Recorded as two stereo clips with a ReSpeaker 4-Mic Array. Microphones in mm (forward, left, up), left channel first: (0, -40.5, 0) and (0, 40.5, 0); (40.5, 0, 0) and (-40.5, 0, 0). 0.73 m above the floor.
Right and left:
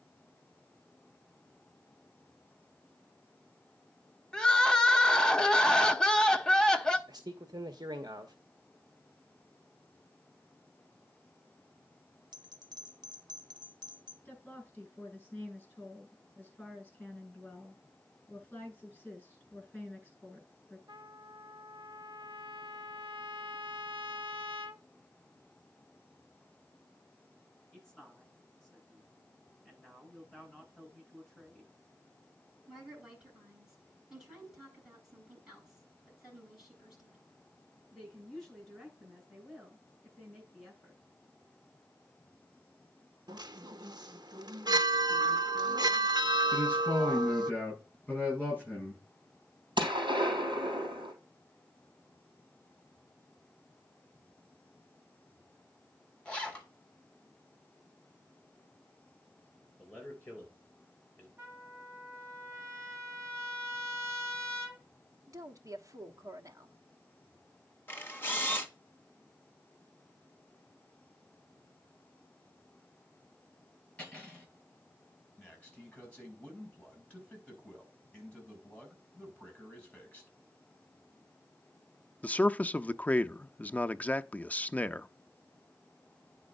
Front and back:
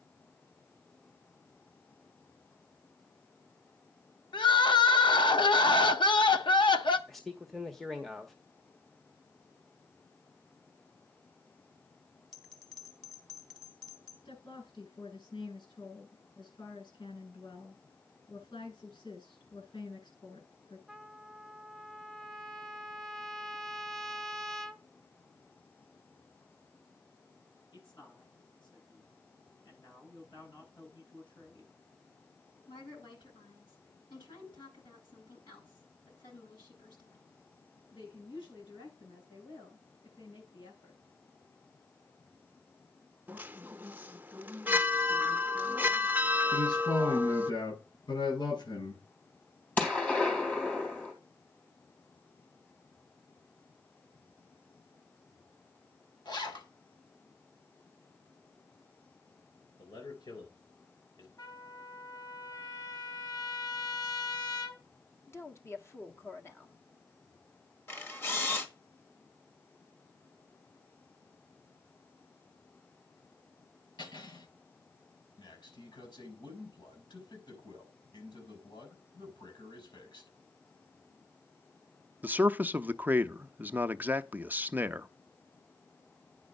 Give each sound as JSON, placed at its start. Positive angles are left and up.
{"t": 4.3, "sound": "crying", "azimuth_deg": -10, "distance_m": 1.0}
{"t": 7.1, "sound": "a man speaking", "azimuth_deg": 85, "distance_m": 1.0}
{"t": 12.3, "sound": "a bell", "azimuth_deg": 85, "distance_m": 1.9}
{"t": 14.2, "sound": "a woman speaking", "azimuth_deg": -15, "distance_m": 8.0}
{"t": 20.9, "sound": "a trumpet", "azimuth_deg": 85, "distance_m": 0.8}
{"t": 27.7, "sound": "a man speaking", "azimuth_deg": -5, "distance_m": 8.5}
{"t": 32.7, "sound": "a woman speaking", "azimuth_deg": 5, "distance_m": 9.5}
{"t": 37.9, "sound": "a woman speaking", "azimuth_deg": -5, "distance_m": 8.5}
{"t": 43.3, "sound": "a chime", "azimuth_deg": 115, "distance_m": 0.6}
{"t": 46.5, "sound": "a man speaking", "azimuth_deg": -20, "distance_m": 6.5}
{"t": 49.8, "sound": "a gunshot", "azimuth_deg": 70, "distance_m": 3.5}
{"t": 56.2, "sound": "a zipper", "azimuth_deg": -15, "distance_m": 3.0}
{"t": 59.8, "sound": "a man speaking", "azimuth_deg": -25, "distance_m": 4.5}
{"t": 61.4, "sound": "a trumpet", "azimuth_deg": 30, "distance_m": 5.0}
{"t": 65.3, "sound": "a woman speaking", "azimuth_deg": 50, "distance_m": 1.5}
{"t": 67.9, "sound": "a camera shutter", "azimuth_deg": -40, "distance_m": 1.4}
{"t": 74.0, "sound": "cutlery clinking", "azimuth_deg": -15, "distance_m": 7.0}
{"t": 75.4, "sound": "a man speaking", "azimuth_deg": -15, "distance_m": 5.0}
{"t": 82.2, "sound": "a man speaking", "azimuth_deg": -140, "distance_m": 0.5}